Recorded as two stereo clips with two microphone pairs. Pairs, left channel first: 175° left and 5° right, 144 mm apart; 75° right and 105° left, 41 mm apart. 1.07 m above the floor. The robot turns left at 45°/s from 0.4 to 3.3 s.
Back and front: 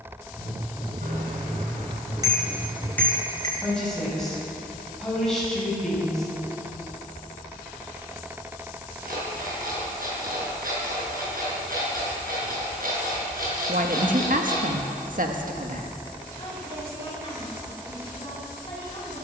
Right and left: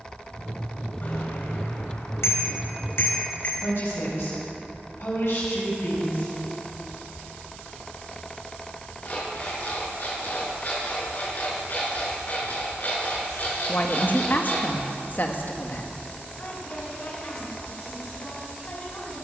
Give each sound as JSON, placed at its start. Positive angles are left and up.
{"t": 1.0, "sound": "a bicycle bell", "azimuth_deg": -20, "distance_m": 4.0}
{"t": 3.6, "sound": "a woman speaking", "azimuth_deg": -100, "distance_m": 6.0}
{"t": 9.0, "sound": "an alarm clock", "azimuth_deg": -30, "distance_m": 6.0}
{"t": 13.7, "sound": "a woman speaking", "azimuth_deg": -30, "distance_m": 1.5}
{"t": 16.4, "sound": "a woman speaking", "azimuth_deg": -130, "distance_m": 6.0}